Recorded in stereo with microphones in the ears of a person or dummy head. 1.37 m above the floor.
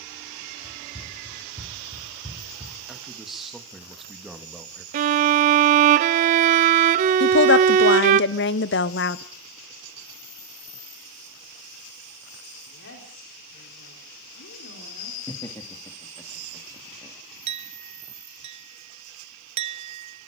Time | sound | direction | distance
0.6 | running footsteps | 25° left (ahead or behind) | 6.5 m
2.9 | a man speaking | centre (ahead or behind) | 1.9 m
4.9 | a violin | 40° right (ahead or behind) | 0.6 m
7.2 | a woman speaking | 60° left (ahead or behind) | 0.7 m
12.7 | a woman speaking | 80° left | 4.5 m
15.3 | laughter | 15° left (ahead or behind) | 2 m
17.5 | a clink | 40° right (ahead or behind) | 0.7 m